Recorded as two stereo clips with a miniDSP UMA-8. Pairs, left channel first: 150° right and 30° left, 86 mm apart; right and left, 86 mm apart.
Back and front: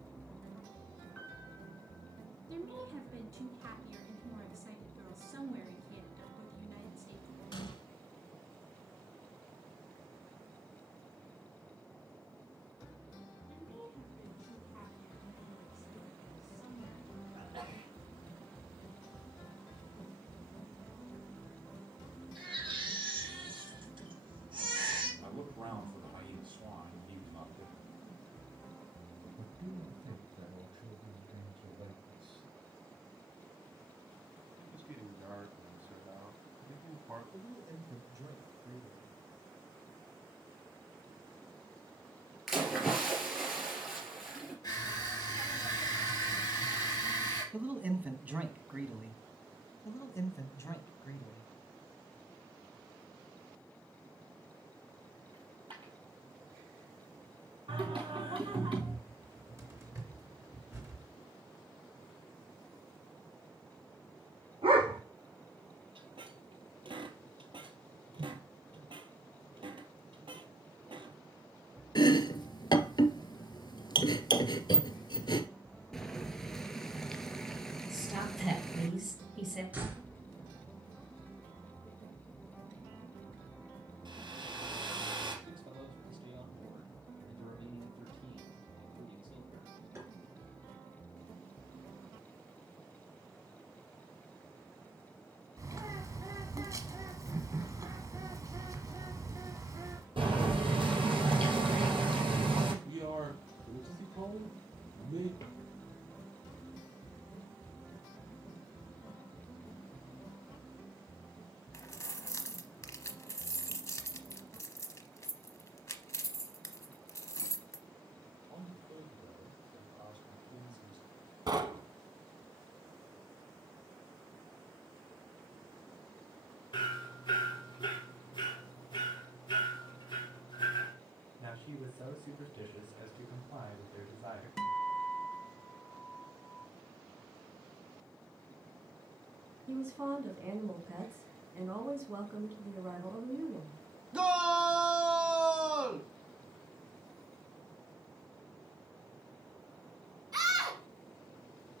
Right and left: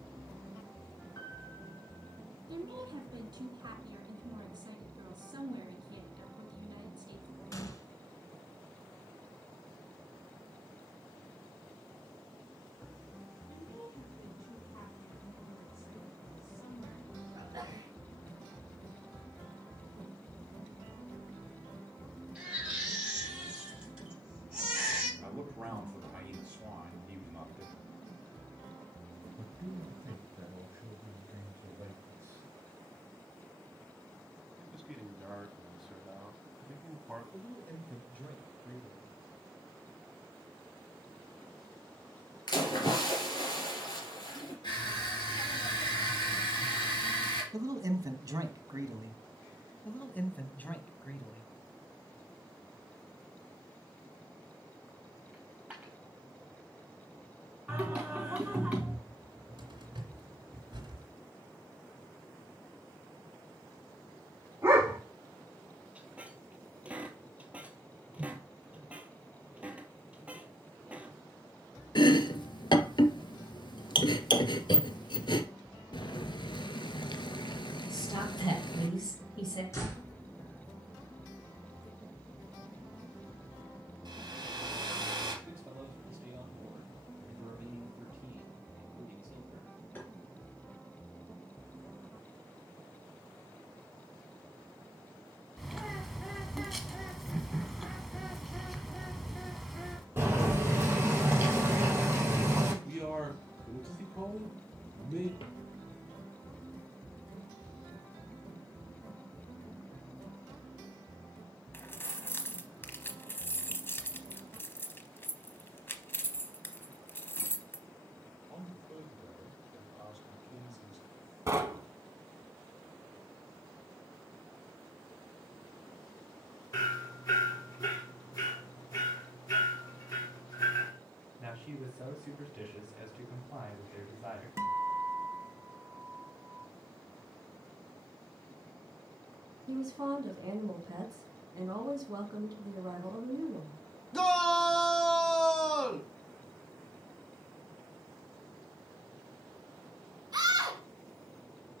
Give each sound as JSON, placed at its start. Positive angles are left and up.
{"t": 1.1, "sound": "a piano", "azimuth_deg": -75, "distance_m": 1.9}
{"t": 2.5, "sound": "a woman speaking", "azimuth_deg": 75, "distance_m": 2.5}
{"t": 7.5, "sound": "a gunshot", "azimuth_deg": -135, "distance_m": 0.9}
{"t": 13.5, "sound": "a woman speaking", "azimuth_deg": -55, "distance_m": 2.0}
{"t": 17.3, "sound": "a sneeze", "azimuth_deg": 50, "distance_m": 3.0}
{"t": 22.4, "sound": "a baby crying", "azimuth_deg": 10, "distance_m": 4.0}
{"t": 25.2, "sound": "a man speaking", "azimuth_deg": 15, "distance_m": 5.0}
{"t": 29.4, "sound": "a man speaking", "azimuth_deg": 30, "distance_m": 3.5}
{"t": 34.6, "sound": "a man speaking", "azimuth_deg": 5, "distance_m": 1.4}
{"t": 37.3, "sound": "a man speaking", "azimuth_deg": -20, "distance_m": 3.5}
{"t": 42.5, "sound": "a splash", "azimuth_deg": -60, "distance_m": 4.0}
{"t": 44.6, "sound": "crushing", "azimuth_deg": -105, "distance_m": 3.0}
{"t": 47.5, "sound": "a man speaking", "azimuth_deg": 90, "distance_m": 1.4}
{"t": 49.9, "sound": "a man speaking", "azimuth_deg": -140, "distance_m": 1.2}
{"t": 55.3, "sound": "a dropped coin", "azimuth_deg": 10, "distance_m": 5.0}
{"t": 57.7, "sound": "singing", "azimuth_deg": 15, "distance_m": 5.0}
{"t": 59.1, "sound": "a cupboard door", "azimuth_deg": 85, "distance_m": 2.5}
{"t": 64.6, "sound": "a dog barking", "azimuth_deg": 25, "distance_m": 3.0}
{"t": 66.0, "sound": "a squeak", "azimuth_deg": 15, "distance_m": 0.8}
{"t": 72.0, "sound": "chopping", "azimuth_deg": -115, "distance_m": 0.7}
{"t": 75.9, "sound": "boiling", "azimuth_deg": -65, "distance_m": 0.8}
{"t": 77.9, "sound": "a woman speaking", "azimuth_deg": -60, "distance_m": 5.5}
{"t": 79.7, "sound": "a door slam", "azimuth_deg": -40, "distance_m": 3.0}
{"t": 84.0, "sound": "a hair dryer", "azimuth_deg": 55, "distance_m": 3.0}
{"t": 85.5, "sound": "a man speaking", "azimuth_deg": 15, "distance_m": 4.0}
{"t": 90.0, "sound": "tapping", "azimuth_deg": -25, "distance_m": 4.0}
{"t": 95.6, "sound": "a bird", "azimuth_deg": 0, "distance_m": 1.0}
{"t": 100.2, "sound": "boiling", "azimuth_deg": 25, "distance_m": 4.0}
{"t": 102.8, "sound": "a man speaking", "azimuth_deg": -10, "distance_m": 4.0}
{"t": 105.4, "sound": "a drawer", "azimuth_deg": -100, "distance_m": 2.5}
{"t": 111.7, "sound": "keys jangling", "azimuth_deg": -130, "distance_m": 0.8}
{"t": 118.5, "sound": "a man speaking", "azimuth_deg": 5, "distance_m": 4.5}
{"t": 121.5, "sound": "knocking", "azimuth_deg": 40, "distance_m": 1.1}
{"t": 126.7, "sound": "hammering", "azimuth_deg": -130, "distance_m": 2.0}
{"t": 131.4, "sound": "a man speaking", "azimuth_deg": 15, "distance_m": 5.0}
{"t": 134.6, "sound": "a guitar", "azimuth_deg": 135, "distance_m": 0.6}
{"t": 139.7, "sound": "a woman speaking", "azimuth_deg": 85, "distance_m": 1.8}
{"t": 144.1, "sound": "a shout", "azimuth_deg": -20, "distance_m": 1.0}
{"t": 150.3, "sound": "a scream", "azimuth_deg": 60, "distance_m": 3.0}